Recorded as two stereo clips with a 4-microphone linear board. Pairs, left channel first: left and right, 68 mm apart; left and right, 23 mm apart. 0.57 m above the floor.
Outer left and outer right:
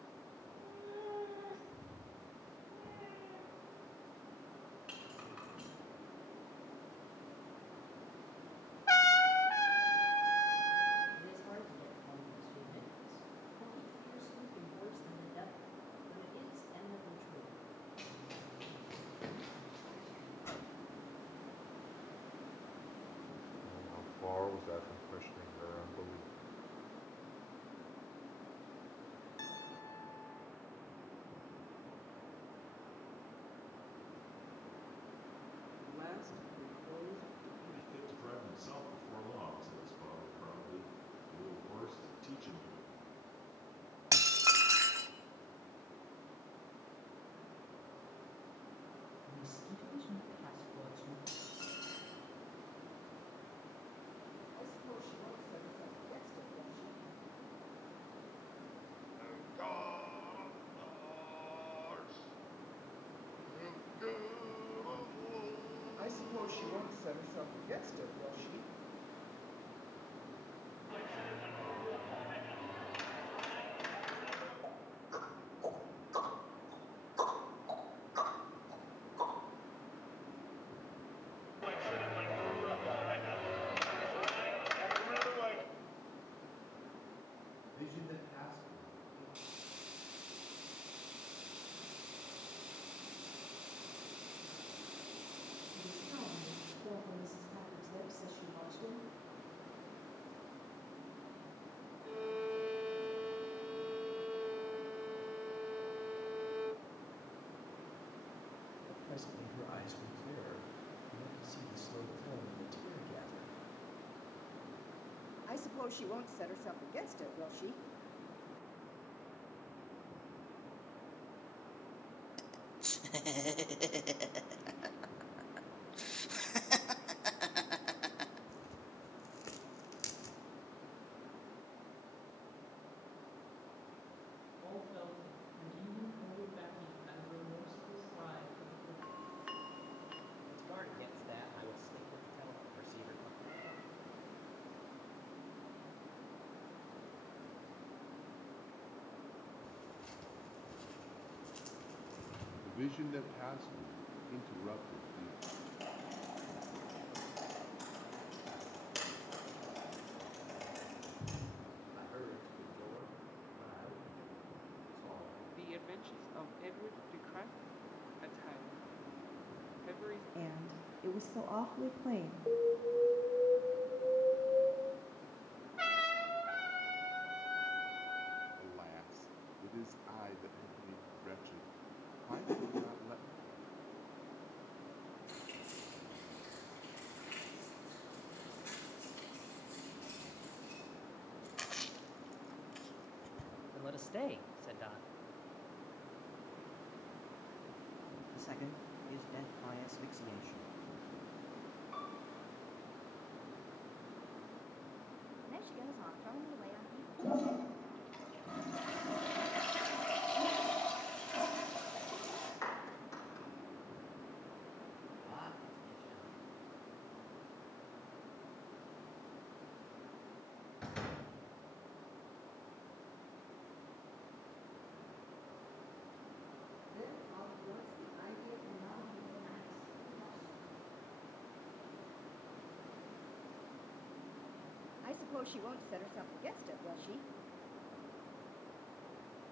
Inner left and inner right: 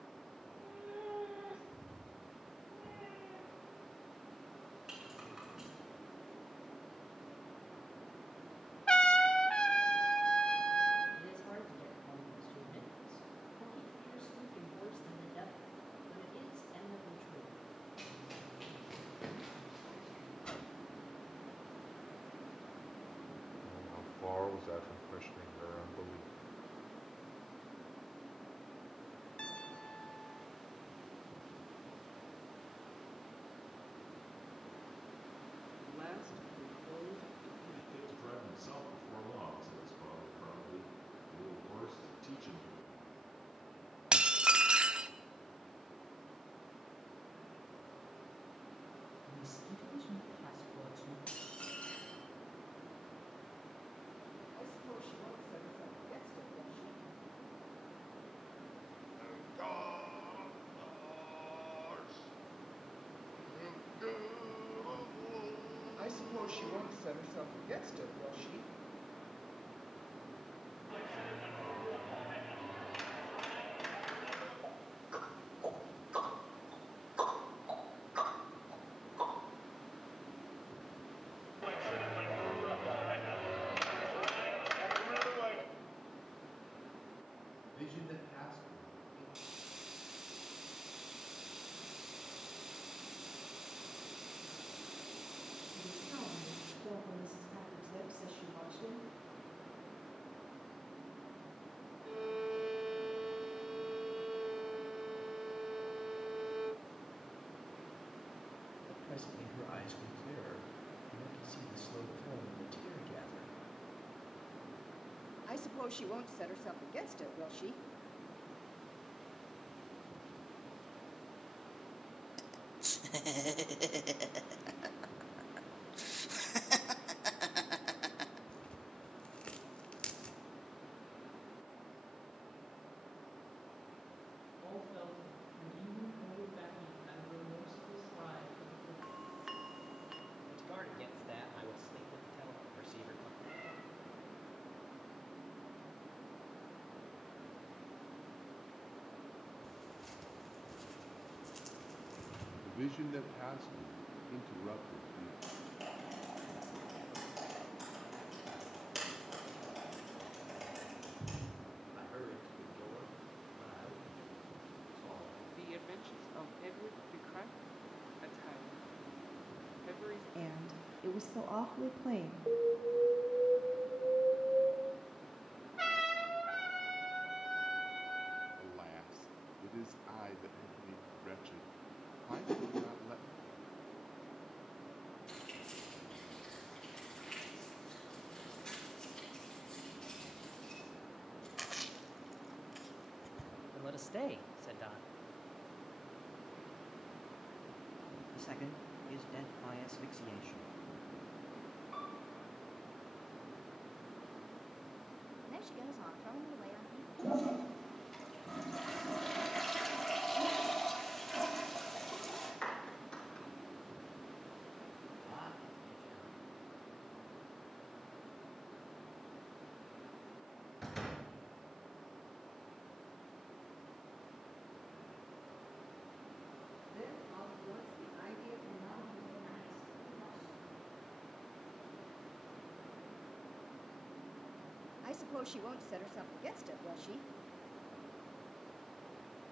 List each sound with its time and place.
0.4 s a cat meowing: 80° right, 1.9 m; by 3.9 s 50° right (ahead or behind), 4.5 m
4.9 s a rattle: 15° right (ahead or behind), 7.5 m
8.9 s a trumpet: 50° left (ahead or behind), 1.3 m
11.2 s a woman speaking: 40° left (ahead or behind), 3.5 m
18.0 s running footsteps: 5° left (ahead or behind), 7 m; by 20.3 s 5° right (ahead or behind), 5 m
20.4 s a whoosh: 40° left (ahead or behind), 1.6 m
23.6 s a man speaking: 40° left (ahead or behind), 1.5 m
29.4 s a piano: 70° left (ahead or behind), 2 m
35.8 s a woman speaking: 50° right (ahead or behind), 1.8 m
37.6 s a man speaking: centre (ahead or behind), 4.5 m
44.1 s dishes clattering: 50° right (ahead or behind), 0.6 m
49.3 s a woman speaking: 15° right (ahead or behind), 2.5 m
51.3 s dishes clattering: 80° left, 3 m
54.5 s a woman speaking: 75° left (ahead or behind), 3.5 m
59.2 s singing: 15° left (ahead or behind), 1.2 m
66.0 s a woman speaking: 40° right (ahead or behind), 2.5 m
70.9 s a clap: 5° left (ahead or behind), 4 m
74.6 s ticking: 65° right (ahead or behind), 10 m
81.6 s a clap: centre (ahead or behind), 1.8 m
87.7 s a man speaking: 45° left (ahead or behind), 8 m
89.3 s frying: 15° right (ahead or behind), 2.5 m
95.7 s a woman speaking: 80° right, 7 m
102.0 s a violin: 20° right (ahead or behind), 0.5 m
108.9 s a man speaking: 70° left (ahead or behind), 3 m
115.5 s a woman speaking: 40° left (ahead or behind), 1.0 m
122.4 s laughter: 5° left (ahead or behind), 0.8 m
128.5 s tearing paper: 55° left (ahead or behind), 1.3 m
134.6 s a woman speaking: 15° right (ahead or behind), 8.5 m
139.0 s a doorbell: 20° right (ahead or behind), 1.3 m
140.5 s a man speaking: 45° right (ahead or behind), 3 m
143.4 s a cat meowing: 60° right (ahead or behind), 5 m
149.6 s tearing paper: 15° left (ahead or behind), 2.5 m
152.7 s a man speaking: 15° right (ahead or behind), 0.7 m
155.4 s typing on a keyboard: 5° right (ahead or behind), 9 m
161.9 s a man speaking: 60° right (ahead or behind), 6 m
165.5 s a woman speaking: 10° right (ahead or behind), 0.9 m
170.3 s a woman speaking: 35° right (ahead or behind), 0.9 m
172.5 s an alarm: 5° left (ahead or behind), 4 m
175.8 s a trumpet: 10° right (ahead or behind), 6 m
178.6 s a man speaking: 40° right (ahead or behind), 0.9 m
182.3 s a whoosh: 35° left (ahead or behind), 0.7 m
185.3 s keys jangling: 35° left (ahead or behind), 8.5 m
191.6 s a splash: 5° left (ahead or behind), 1.2 m
193.7 s a man speaking: 10° left (ahead or behind), 0.7 m
198.3 s a man speaking: 40° left (ahead or behind), 0.8 m
201.9 s a piano: 10° right (ahead or behind), 6.5 m
205.4 s a woman speaking: 25° right (ahead or behind), 0.8 m
207.2 s a toilet flushing: 15° left (ahead or behind), 3.5 m
212.6 s a clap: 50° left (ahead or behind), 7.5 m
215.2 s a man speaking: 5° right (ahead or behind), 5.5 m
220.8 s a door slam: 10° left (ahead or behind), 5.5 m
226.9 s a woman speaking: 80° right, 8 m
228.6 s a woman speaking: 5° left (ahead or behind), 6.5 m
235.0 s a woman speaking: 25° right (ahead or behind), 0.6 m